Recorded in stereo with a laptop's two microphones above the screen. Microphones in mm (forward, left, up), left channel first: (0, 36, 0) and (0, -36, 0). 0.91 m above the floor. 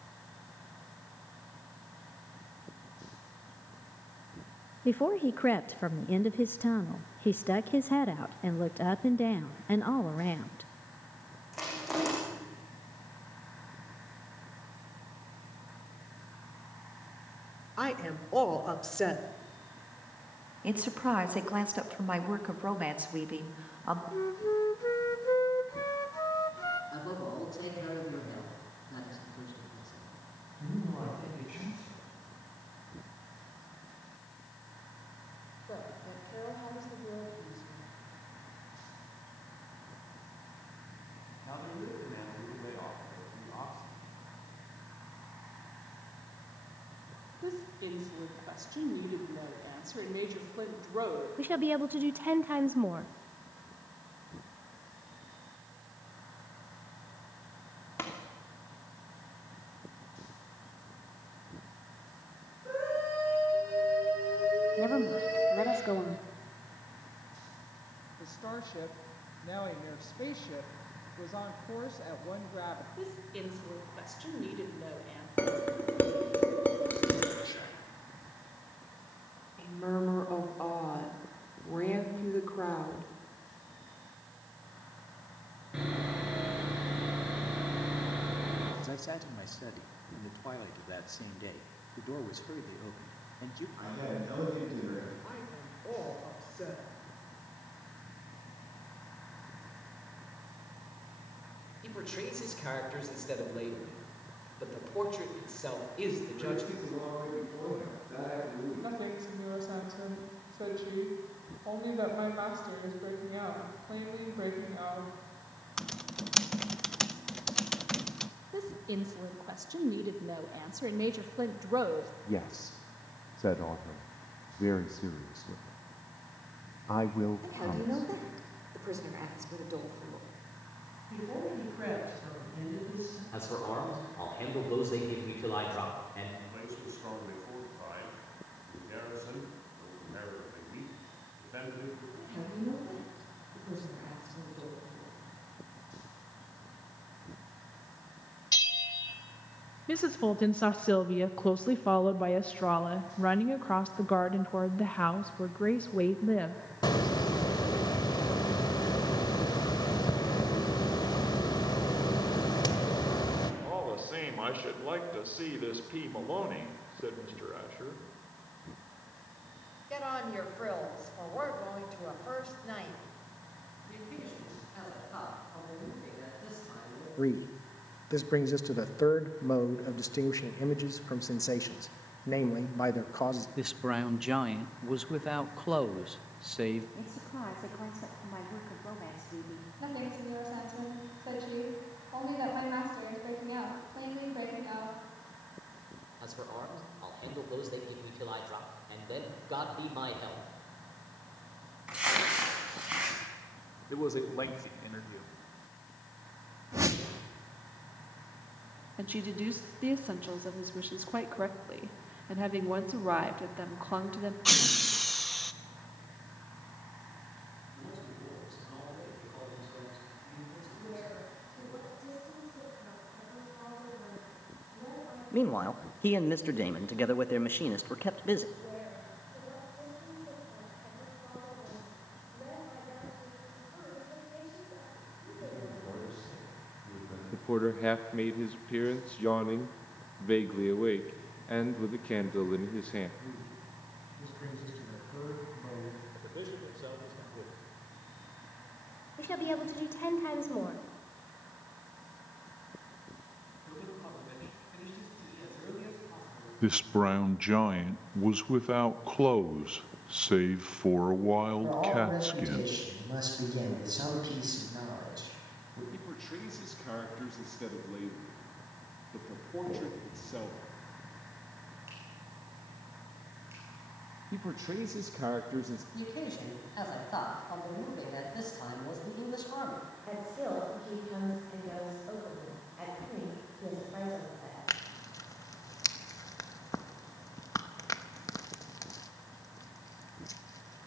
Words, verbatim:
Before he crept from the end of his tunnel, he stuck his head out and looked up and down and all around. I am all upset. In surprise, I glanced up from my work of romance weaving. Um, Above all, take care of your health. That is the first of blessing. You are patient. Well, Aunt Carol, how does the world please you? Now the river man moved away off for a few oxen. This insolent question needed no answer, and Major Flint drove. We shall be able to do ten times more. Never mind. Let us go on. The starship, now a mere spaceship, was on course at one gravity. This insolent question needed no answer. A murmur of awe ran through the crowd. As I sat in my study, in the twilight of that same day, the door was hurriedly opened, and Jupiter... I had no idea. I am all upset. He portrays his characters instead of labeling. But the portrait itself is the judgment. Nothing, Signor Sanson, said she. Only that my master is breaking out, plainly breaking out. This insolent question needed no answer, and Major Flint drove. Yes, said Otto, very seriously. I will promise. How do you know that? The prisoner asked with a doleful look. Before he crept from the end of his... As for arms, I'll handle those they give me till I drop, and... The place was strongly fortified. The garrison, though comparatively weak, defended it with... How do you know that? The prisoner asked with a doleful look. Missus Fulton saw Sylvia, closely followed by Estralla, running across the garden toward the house where Grace Wade lived. All the same, I should like to see this P. Maloney, said Mister Asher. Get on your frills, or we're going to a first night. The occasion has a cup of a moving at this time. Read. This brings us to the third mode of distinguishing images from sensations, namely by their causes. This brown giant was without clothes, save... In surprise, I glanced up from my work of romance weaving. Nothing, Signor Sanson, said she. Only that my master is breaking out, plainly breaking out. As for arms, I'll handle those they give me till I drop, and then God be my help. It was a lengthy interview. And she deduced the essentials of his wishes quite correctly, and having once arrived at them, clung to them. The most important was an already according to it, the principles. Where, to what distance the cup ever falls away, let my... Meanwhile, he and Mister Damon, together with their machinist, were kept busy. Where, to what distance the cup ever falls away, let my dancers confer the patience of the porter say. The porter half made his appearance, yawning, vaguely awake, and with a candle in his hand. This brings us to the third mode. But the bishop himself is not with me. We shall be able to do ten times more. Fyodor Pavlovich finished his tea as early as possible. This brown giant was without clothes, save for a wild cat skin. Must begin with some piece of knowledge. He portrays his characters instead of labeling, but the portrait itself. He portrays his characters as... The occasion, as I thought, of the moving at this time was the English army. And still, he comes and goes openly, adhering to his present effect.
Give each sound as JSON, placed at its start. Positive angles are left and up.
{"t": 4.8, "sound": "a woman speaking", "side_deg": 30, "distance_m": 0.6}
{"t": 11.5, "sound": "crushing", "side_deg": 0, "distance_m": 8.0}
{"t": 17.8, "sound": "a woman speaking", "side_deg": 5, "distance_m": 2.5}
{"t": 20.6, "sound": "a woman speaking", "side_deg": -20, "distance_m": 1.5}
{"t": 24.1, "sound": "a flute", "side_deg": 55, "distance_m": 1.1}
{"t": 26.9, "sound": "a man speaking", "side_deg": 60, "distance_m": 9.0}
{"t": 30.6, "sound": "a man speaking", "side_deg": -10, "distance_m": 7.5}
{"t": 35.7, "sound": "a woman speaking", "side_deg": 60, "distance_m": 4.0}
{"t": 41.5, "sound": "a man speaking", "side_deg": 50, "distance_m": 6.0}
{"t": 47.4, "sound": "a woman speaking", "side_deg": -65, "distance_m": 3.0}
{"t": 51.4, "sound": "a woman speaking", "side_deg": -25, "distance_m": 0.7}
{"t": 58.0, "sound": "a pop", "side_deg": 35, "distance_m": 3.0}
{"t": 62.6, "sound": "a scream", "side_deg": -25, "distance_m": 10.0}
{"t": 64.8, "sound": "a woman speaking", "side_deg": 55, "distance_m": 1.9}
{"t": 68.2, "sound": "a woman speaking", "side_deg": 70, "distance_m": 1.5}
{"t": 73.0, "sound": "a woman speaking", "side_deg": 0, "distance_m": 4.0}
{"t": 75.4, "sound": "dishes clattering", "side_deg": 30, "distance_m": 1.8}
{"t": 77.4, "sound": "whispering", "side_deg": 70, "distance_m": 2.5}
{"t": 79.6, "sound": "a woman speaking", "side_deg": 25, "distance_m": 2.5}
{"t": 85.7, "sound": "sawing", "side_deg": -15, "distance_m": 8.5}
{"t": 88.8, "sound": "a man speaking", "side_deg": 60, "distance_m": 1.6}
{"t": 93.8, "sound": "a man speaking", "side_deg": -75, "distance_m": 10.0}
{"t": 95.2, "sound": "a woman speaking", "side_deg": 10, "distance_m": 3.5}
{"t": 101.8, "sound": "a man speaking", "side_deg": 10, "distance_m": 4.0}
{"t": 106.4, "sound": "a woman speaking", "side_deg": -25, "distance_m": 9.5}
{"t": 108.8, "sound": "a woman speaking", "side_deg": -85, "distance_m": 4.5}
{"t": 115.8, "sound": "typing on a keyboard", "side_deg": 10, "distance_m": 0.6}
{"t": 118.5, "sound": "a woman speaking", "side_deg": -55, "distance_m": 1.4}
{"t": 122.3, "sound": "a man speaking", "side_deg": 65, "distance_m": 0.9}
{"t": 127.4, "sound": "a woman speaking", "side_deg": -45, "distance_m": 3.0}
{"t": 131.1, "sound": "a woman speaking", "side_deg": -25, "distance_m": 6.0}
{"t": 133.3, "sound": "a man speaking", "side_deg": 35, "distance_m": 3.5}
{"t": 136.4, "sound": "a man speaking", "side_deg": -45, "distance_m": 7.5}
{"t": 142.2, "sound": "a woman speaking", "side_deg": -40, "distance_m": 9.5}
{"t": 148.5, "sound": "a bell", "side_deg": 60, "distance_m": 1.4}
{"t": 149.9, "sound": "a woman speaking", "side_deg": 20, "distance_m": 0.9}
{"t": 156.8, "sound": "a hiss", "side_deg": 80, "distance_m": 1.9}
{"t": 163.6, "sound": "a man speaking", "side_deg": -20, "distance_m": 2.0}
{"t": 169.9, "sound": "a woman speaking", "side_deg": 10, "distance_m": 5.5}
{"t": 173.9, "sound": "a man speaking", "side_deg": 15, "distance_m": 7.0}
{"t": 177.2, "sound": "a man speaking", "side_deg": 55, "distance_m": 1.2}
{"t": 183.6, "sound": "a man speaking", "side_deg": -5, "distance_m": 0.8}
{"t": 186.9, "sound": "a woman speaking", "side_deg": 40, "distance_m": 2.0}
{"t": 189.8, "sound": "a woman speaking", "side_deg": -85, "distance_m": 6.5}
{"t": 196.2, "sound": "a man speaking", "side_deg": -75, "distance_m": 3.5}
{"t": 201.9, "sound": "crumpling", "side_deg": -15, "distance_m": 8.5}
{"t": 203.9, "sound": "a man speaking", "side_deg": 55, "distance_m": 2.5}
{"t": 206.7, "sound": "a whoosh", "side_deg": -50, "distance_m": 2.0}
{"t": 209.0, "sound": "a woman speaking", "side_deg": -25, "distance_m": 2.0}
{"t": 214.4, "sound": "laughter", "side_deg": 0, "distance_m": 1.3}
{"t": 217.8, "sound": "a man speaking", "side_deg": 5, "distance_m": 8.0}
{"t": 220.8, "sound": "a woman speaking", "side_deg": -5, "distance_m": 7.5}
{"t": 225.3, "sound": "a man speaking", "side_deg": 30, "distance_m": 1.4}
{"t": 228.6, "sound": "a woman speaking", "side_deg": 0, "distance_m": 4.5}
{"t": 235.4, "sound": "a man speaking", "side_deg": 10, "distance_m": 4.0}
{"t": 237.3, "sound": "a man speaking", "side_deg": 20, "distance_m": 0.6}
{"t": 243.2, "sound": "a man speaking", "side_deg": 20, "distance_m": 7.5}
{"t": 246.1, "sound": "a man speaking", "side_deg": -80, "distance_m": 3.5}
{"t": 249.2, "sound": "a woman speaking", "side_deg": 35, "distance_m": 3.0}
{"t": 253.7, "sound": "a man speaking", "side_deg": 25, "distance_m": 6.5}
{"t": 256.6, "sound": "a man speaking", "side_deg": -10, "distance_m": 0.5}
{"t": 261.6, "sound": "a man speaking", "side_deg": -75, "distance_m": 6.5}
{"t": 265.9, "sound": "a man speaking", "side_deg": 5, "distance_m": 1.9}
{"t": 269.7, "sound": "a finger snap", "side_deg": -35, "distance_m": 7.5}
{"t": 274.3, "sound": "a man speaking", "side_deg": -55, "distance_m": 1.3}
{"t": 275.9, "sound": "a man speaking", "side_deg": 70, "distance_m": 6.0}
{"t": 280.1, "sound": "a woman speaking", "side_deg": -5, "distance_m": 5.0}
{"t": 284.7, "sound": "tearing paper", "side_deg": 55, "distance_m": 0.9}